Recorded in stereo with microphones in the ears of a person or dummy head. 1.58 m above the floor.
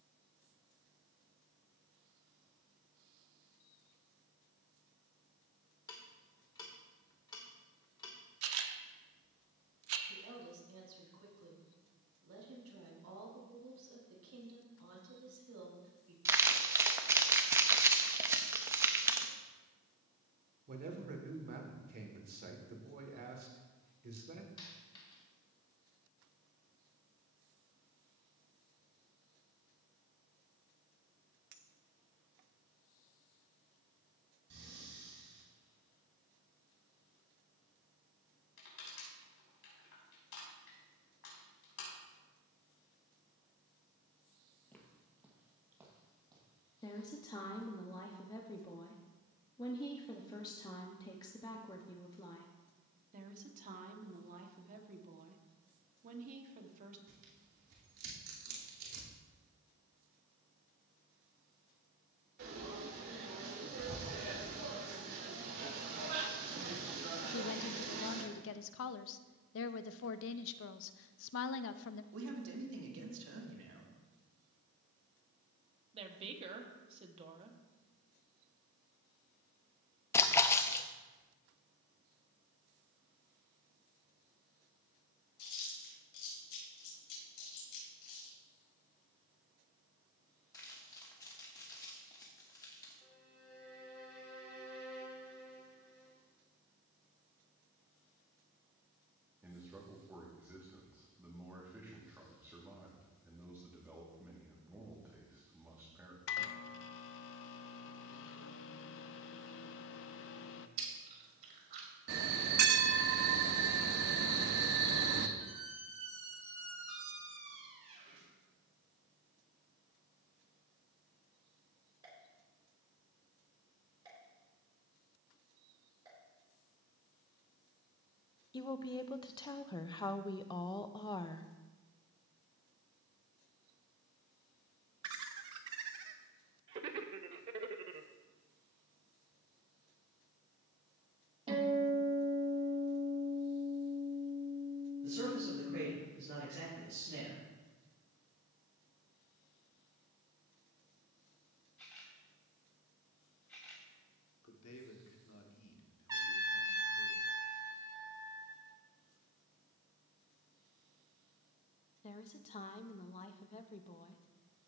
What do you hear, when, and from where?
5.9 s ticking: 15° left (ahead or behind), 1.6 m
8.4 s a camera shutter: 75° right (ahead or behind), 1.0 m
10.1 s a woman speaking: 85° right, 4.5 m
16.2 s crumpling: 15° right (ahead or behind), 0.7 m
20.7 s a man speaking: 45° right (ahead or behind), 1.6 m
24.6 s a dropped coin: 20° left (ahead or behind), 1.3 m
31.5 s a clink: 40° right (ahead or behind), 0.5 m
34.5 s breathing: 60° right (ahead or behind), 3.5 m
38.6 s crushing: 75° left (ahead or behind), 4 m
44.7 s footsteps: 5° left (ahead or behind), 2.0 m; by 46.4 s 30° right (ahead or behind), 2.5 m
46.8 s a woman speaking: 20° left (ahead or behind), 0.8 m
53.1 s a woman speaking: 40° right (ahead or behind), 1.2 m
57.1 s tearing paper: 75° right (ahead or behind), 2.5 m
62.4 s frying: 65° right (ahead or behind), 3.5 m
67.2 s a woman speaking: 65° left (ahead or behind), 0.5 m
72.1 s a man speaking: 70° right (ahead or behind), 1.8 m
75.9 s a woman speaking: 35° right (ahead or behind), 1.1 m
80.1 s a splash: 10° left (ahead or behind), 0.5 m
85.4 s chewing: 60° left (ahead or behind), 5 m
90.5 s crumpling: 15° left (ahead or behind), 1.9 m
93.0 s a violin: centre (ahead or behind), 3 m
99.4 s a man speaking: 5° right (ahead or behind), 1.5 m
106.3 s a microwave: 70° left (ahead or behind), 0.6 m
110.8 s chewing: 50° right (ahead or behind), 2.5 m
112.1 s a bell: 55° right (ahead or behind), 0.9 m
115.4 s a squeak: 40° right (ahead or behind), 2.5 m
122.0 s a pop: 25° right (ahead or behind), 4 m
128.5 s a woman speaking: 20° left (ahead or behind), 0.5 m
135.0 s laughter: 25° right (ahead or behind), 0.5 m
141.5 s a guitar: 35° right (ahead or behind), 2.5 m
145.0 s a man speaking: 60° right (ahead or behind), 5 m
151.8 s a camera shutter: 5° left (ahead or behind), 2 m
154.4 s a man speaking: 85° left, 1.4 m
156.1 s a trumpet: 15° right (ahead or behind), 2 m
162.0 s a woman speaking: 30° left (ahead or behind), 0.7 m